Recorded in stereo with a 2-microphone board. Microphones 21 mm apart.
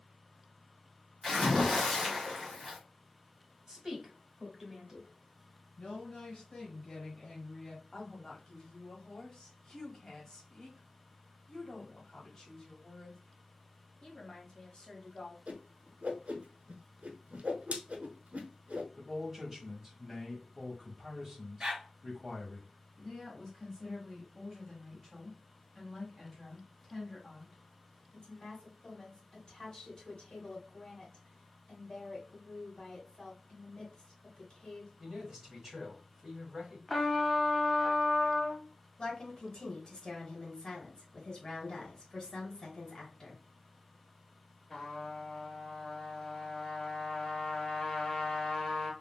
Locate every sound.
1.2 s a splash: 20° left (ahead or behind), 1.8 m
3.7 s a woman speaking: 15° right (ahead or behind), 1.7 m
5.8 s a woman speaking: 40° left (ahead or behind), 1.3 m
7.9 s a woman speaking: 25° left (ahead or behind), 1.1 m
14.0 s a woman speaking: 30° left (ahead or behind), 1.1 m
15.5 s a whoosh: 80° right, 0.6 m
19.0 s a man speaking: 10° right (ahead or behind), 1.2 m
21.6 s a dog barking: 30° right (ahead or behind), 1.3 m
23.0 s a woman speaking: 10° left (ahead or behind), 1.5 m
28.1 s a woman speaking: 25° left (ahead or behind), 1.8 m
35.0 s a man speaking: 15° right (ahead or behind), 2 m
36.9 s a trumpet: 10° left (ahead or behind), 0.8 m
39.0 s a woman speaking: 30° left (ahead or behind), 1.3 m
44.7 s a trumpet: 25° left (ahead or behind), 1.3 m